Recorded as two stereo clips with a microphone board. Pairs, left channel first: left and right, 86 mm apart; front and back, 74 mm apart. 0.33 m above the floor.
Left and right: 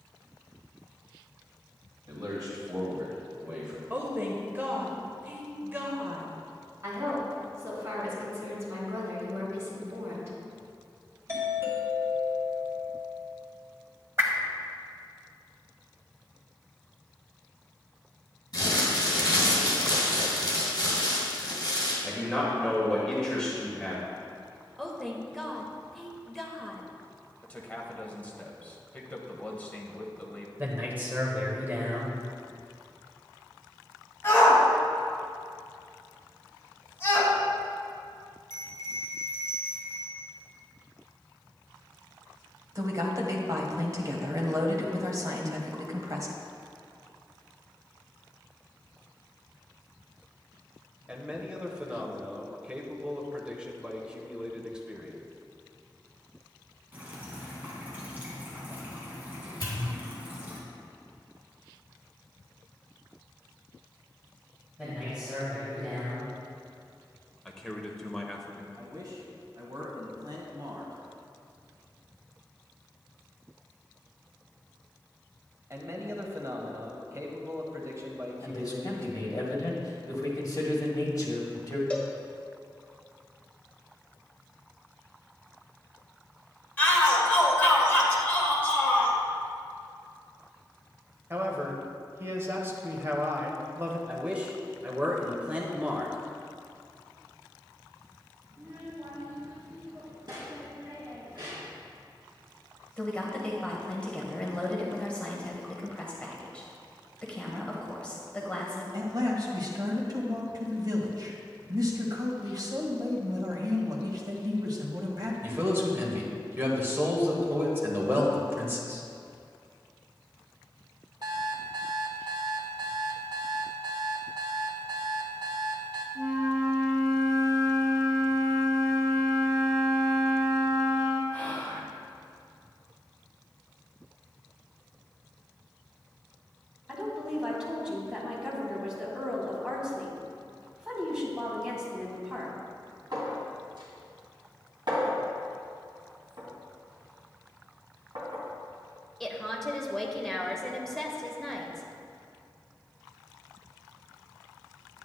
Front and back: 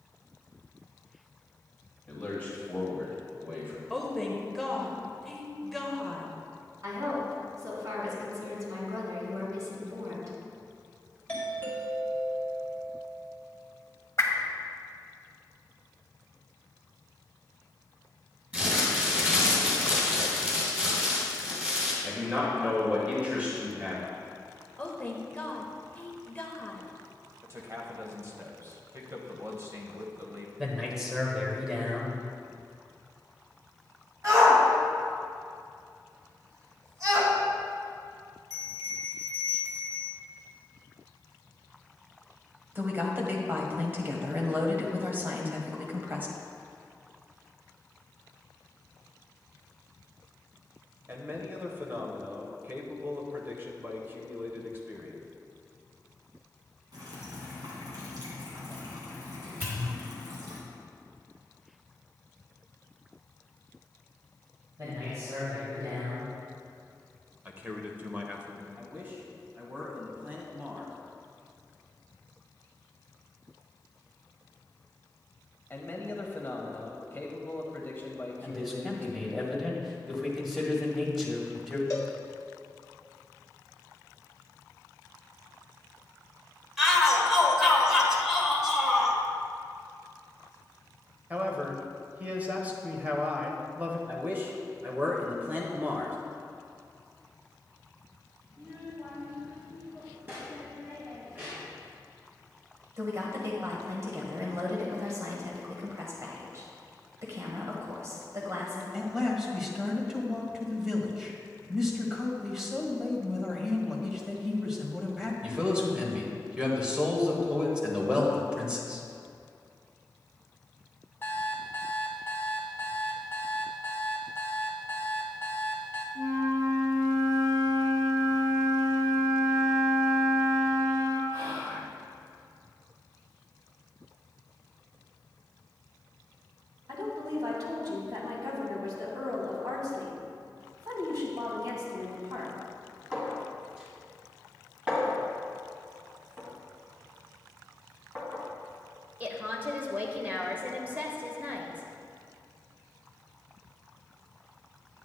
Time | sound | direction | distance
2.1 | a man speaking | 65° right | 2.0 m
3.9 | a woman speaking | 85° right | 0.9 m
6.8 | a woman speaking | 145° right | 3 m
11.3 | a doorbell | 60° right | 1.9 m
14.2 | a whoosh | 40° right | 1.0 m
18.5 | crumpling | 110° left | 2.5 m
22.0 | a man speaking | 160° left | 1.5 m
24.8 | a woman speaking | 5° left | 0.9 m
27.4 | a man speaking | 155° left | 1.2 m
30.6 | a man speaking | 105° right | 0.9 m
34.2 | a shout | 150° left | 2.5 m
38.5 | a bell | 145° left | 1.6 m
42.8 | a woman speaking | 125° right | 1.3 m
51.1 | a man speaking | 160° right | 1.0 m
56.9 | dripping | 160° right | 1.9 m
59.6 | a pop | 125° left | 2.5 m
64.8 | a man speaking | 165° right | 2 m
67.5 | a man speaking | 170° left | 0.9 m
68.8 | a man speaking | 120° right | 1.8 m
75.7 | a man speaking | 50° right | 1.2 m
78.4 | a man speaking | 95° left | 1.7 m
81.9 | a cowbell | 20° left | 1.2 m
86.8 | a shout | 105° left | 1.5 m
91.3 | a man speaking | 125° right | 1.0 m
94.1 | a man speaking | 150° right | 0.9 m
98.5 | a child speaking | 125° right | 2.5 m
103.0 | a woman speaking | 160° left | 1.2 m
108.9 | a man speaking | 100° right | 1.6 m
115.4 | a man speaking | 115° right | 1.4 m
121.2 | an alarm clock | 60° right | 1.0 m
126.2 | a flute | 150° right | 2 m
131.3 | whispering | 155° left | 2.5 m
136.9 | a woman speaking | 170° right | 2 m
143.1 | a clink | 105° right | 2 m
149.2 | a woman speaking | 170° left | 0.9 m